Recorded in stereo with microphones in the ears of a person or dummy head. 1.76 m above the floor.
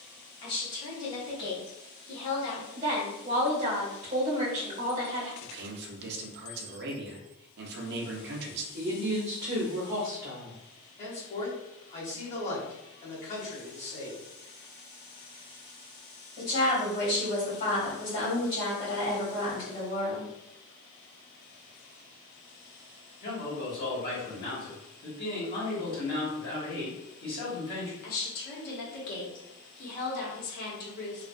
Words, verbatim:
As she turned in at the gate, he held out. Then Wali Dad told the merchant all that had happened. Came from distant parts of Arabia and from neighboring countries. The Indians, too, were hostile. Henceforth, I see the light, and the country is saved. The child of which she was the father was the only child that I ever brought into the world. Young Lobo's all rightfully mounted, but being unable to mount without aid, he seldom ventured. As she turned in at the gate, he held out his hand to Ruth.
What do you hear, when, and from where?
0.4 s a woman speaking: 30° left (ahead or behind), 1.2 m
2.8 s a woman speaking: 35° right (ahead or behind), 1.2 m
5.4 s a man speaking: 55° right (ahead or behind), 0.5 m
8.7 s a woman speaking: 40° right (ahead or behind), 0.8 m
11.0 s a man speaking: 40° left (ahead or behind), 1.2 m
16.4 s a woman speaking: 45° left (ahead or behind), 1.4 m
23.2 s a man speaking: 50° left (ahead or behind), 1.2 m
28.0 s a woman speaking: 50° left (ahead or behind), 1.1 m